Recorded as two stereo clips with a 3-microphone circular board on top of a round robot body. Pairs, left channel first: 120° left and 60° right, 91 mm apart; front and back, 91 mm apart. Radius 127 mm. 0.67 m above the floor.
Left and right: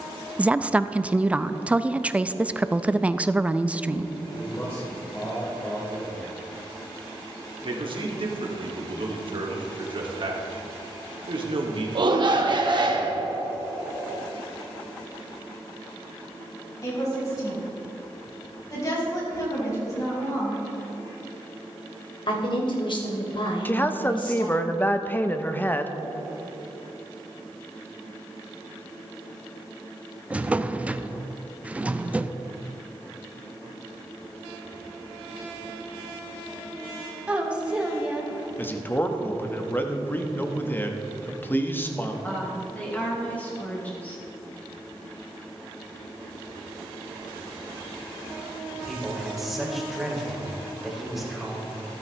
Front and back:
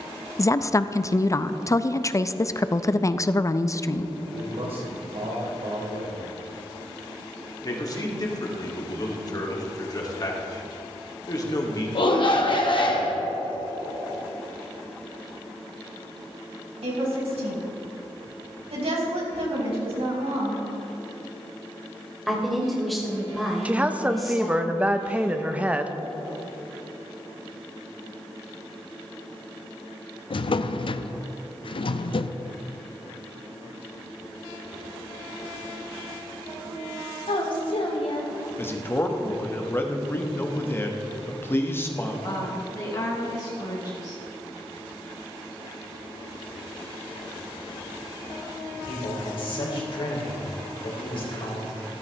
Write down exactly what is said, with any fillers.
Zeb Stump continued on until he had traced this cripple to the banks of a running stream. Must be far, far away. They proceed differently with the little turtles that are just hatching. There's no need. April sixteenth. The desolate pilgrimage was not long. I've been in to wish them goodbye. She has some fever and a bad pain in her head. Brethren reading over there, but please smile. Ah, uh, they are my scourges. People had such dread that he was called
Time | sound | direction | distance
0.4 | a woman speaking | 5° left | 0.6 m
4.3 | a man speaking | 175° right | 2.5 m
7.6 | a man speaking | 45° right | 2.5 m
11.9 | a shout | 25° right | 2.5 m
16.8 | a woman speaking | 175° left | 4.5 m
22.3 | a woman speaking | 90° left | 3 m
23.6 | a woman speaking | 135° left | 0.9 m
30.3 | a drawer | 15° left | 0.6 m
37.3 | a woman speaking | 15° left | 3 m
38.6 | a man speaking | 60° left | 1.6 m
42.2 | a woman speaking | 50° left | 4.5 m
48.8 | a man speaking | 25° left | 3 m